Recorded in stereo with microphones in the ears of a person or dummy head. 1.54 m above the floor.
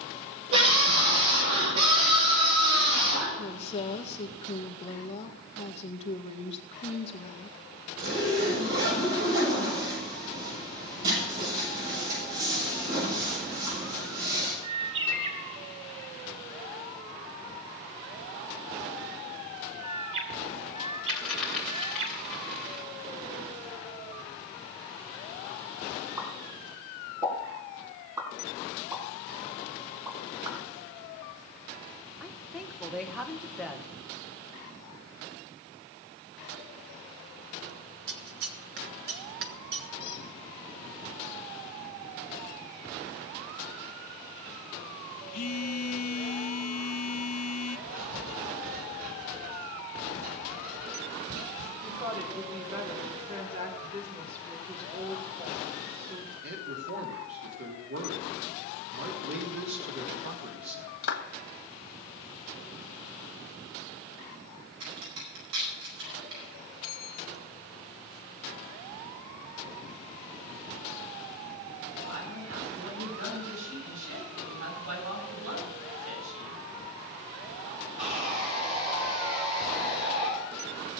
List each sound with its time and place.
0.5 s a scream: 80° right, 8 m; by 3.3 s 75° right (ahead or behind), 11 m
3.4 s a woman speaking: 30° left (ahead or behind), 1.8 m
8.0 s a zipper: 65° right (ahead or behind), 8.5 m
14.6 s a bird: 65° right (ahead or behind), 2.5 m
21.1 s a dropped coin: centre (ahead or behind), 3 m
26.2 s a pop: 15° right (ahead or behind), 3.5 m
32.2 s a woman speaking: centre (ahead or behind), 1.7 m
38.1 s scissors: 65° right (ahead or behind), 1.1 m
40.0 s a squeak: 25° left (ahead or behind), 0.9 m
45.3 s a phone buzzing: 45° left (ahead or behind), 1.2 m
47.9 s writing: 75° right (ahead or behind), 5 m
51.8 s a woman speaking: 30° right (ahead or behind), 3 m
56.4 s a man speaking: 60° right (ahead or behind), 3 m
61.0 s a clap: 80° left, 2 m
64.8 s a crack: 75° right (ahead or behind), 9.5 m
66.8 s a bell: 35° left (ahead or behind), 1.1 m
72.0 s a man speaking: 85° right, 8 m
78.0 s sawing: 45° right (ahead or behind), 7 m